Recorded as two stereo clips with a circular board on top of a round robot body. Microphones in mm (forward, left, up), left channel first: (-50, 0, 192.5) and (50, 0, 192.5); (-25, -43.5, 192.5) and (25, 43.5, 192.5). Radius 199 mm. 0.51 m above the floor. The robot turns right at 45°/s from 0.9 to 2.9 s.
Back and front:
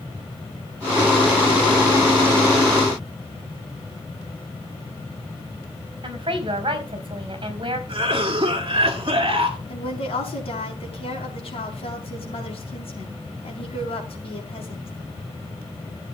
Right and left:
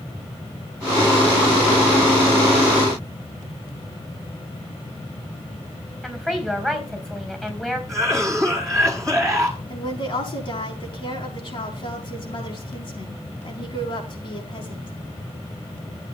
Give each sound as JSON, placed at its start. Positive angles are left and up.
{"t": 6.0, "sound": "a woman speaking", "azimuth_deg": -35, "distance_m": 4.0}
{"t": 7.9, "sound": "a cough", "azimuth_deg": -35, "distance_m": 2.5}
{"t": 9.7, "sound": "a woman speaking", "azimuth_deg": -155, "distance_m": 5.0}